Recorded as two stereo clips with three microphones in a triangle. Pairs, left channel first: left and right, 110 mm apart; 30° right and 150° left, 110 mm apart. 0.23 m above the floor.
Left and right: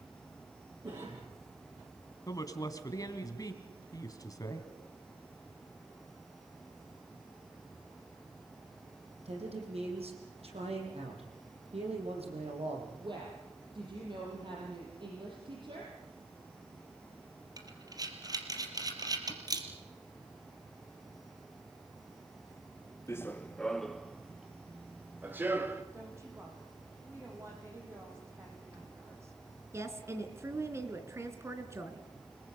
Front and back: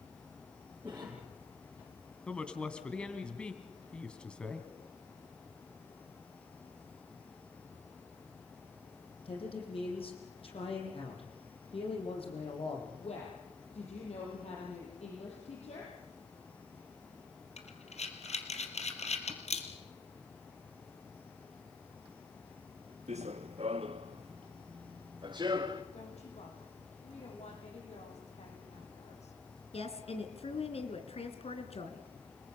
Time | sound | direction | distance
0.8 | a cough | 140° right | 6.5 m
2.3 | a woman speaking | 45° left | 2 m
9.2 | a man speaking | 65° right | 8.5 m
13.0 | a woman speaking | 45° right | 7 m
17.6 | breathing | 35° right | 4 m
23.1 | running footsteps | 155° left | 1.2 m
25.9 | a woman speaking | 25° right | 9.5 m
29.7 | a woman speaking | 25° right | 3.5 m